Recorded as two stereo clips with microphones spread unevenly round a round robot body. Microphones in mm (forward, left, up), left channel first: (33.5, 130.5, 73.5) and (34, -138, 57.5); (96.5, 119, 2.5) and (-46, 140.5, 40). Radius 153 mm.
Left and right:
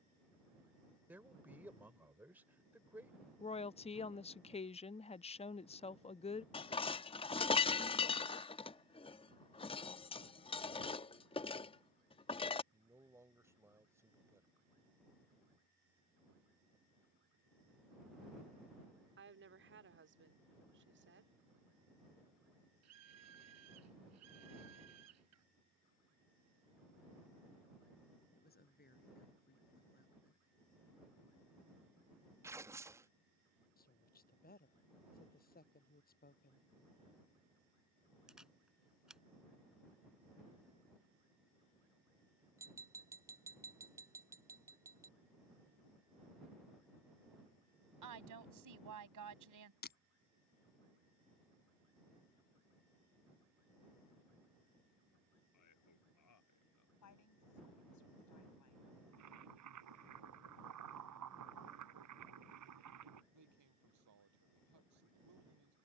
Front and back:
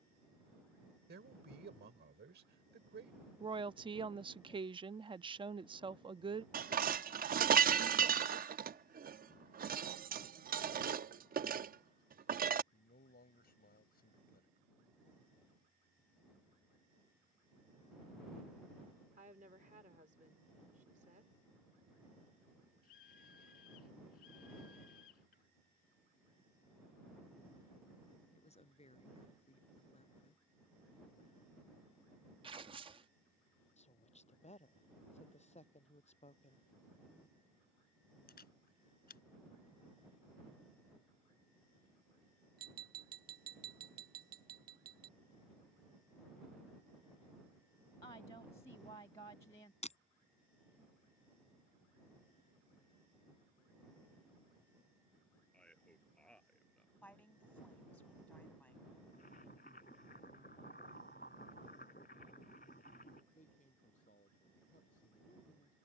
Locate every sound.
1.1 s a man speaking: 175° right
3.4 s a woman speaking: 130° left
6.5 s dishes clattering: 160° left
12.7 s a man speaking: 10° right
19.2 s a woman speaking: 130° right
22.8 s a scream: 65° right
28.3 s a woman speaking: 35° left
32.4 s tearing paper: 150° right
33.8 s a woman speaking: 35° left
38.3 s a camera shutter: straight ahead
42.6 s tapping: 170° right
48.0 s a woman speaking: 85° right
49.8 s breaking glass: 35° left
55.5 s a man speaking: 75° left
57.0 s a woman speaking: 70° left
59.1 s boiling: 70° right
63.3 s a man speaking: 70° right